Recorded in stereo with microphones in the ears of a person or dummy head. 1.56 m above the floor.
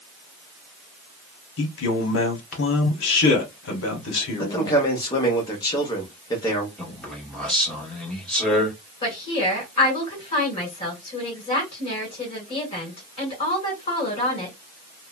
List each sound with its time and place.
1.6 s a man speaking: 65° left (ahead or behind), 1.1 m
4.4 s a man speaking: 20° left (ahead or behind), 1.0 m
6.8 s a man speaking: 5° left (ahead or behind), 1.5 m
9.0 s a woman speaking: 30° left (ahead or behind), 1.7 m